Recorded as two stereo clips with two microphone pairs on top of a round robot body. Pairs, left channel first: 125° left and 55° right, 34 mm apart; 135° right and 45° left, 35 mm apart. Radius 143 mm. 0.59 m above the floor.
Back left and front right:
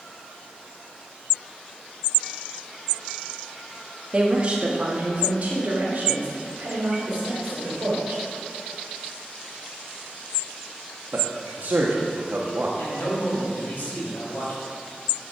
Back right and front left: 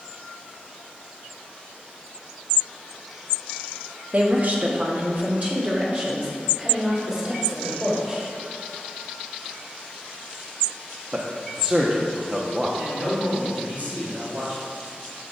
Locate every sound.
4.1 s a woman speaking: 10° left, 1.1 m; by 8.2 s 10° right, 3.5 m
11.1 s a man speaking: 25° right, 1.1 m
12.8 s a man speaking: 90° left, 3.5 m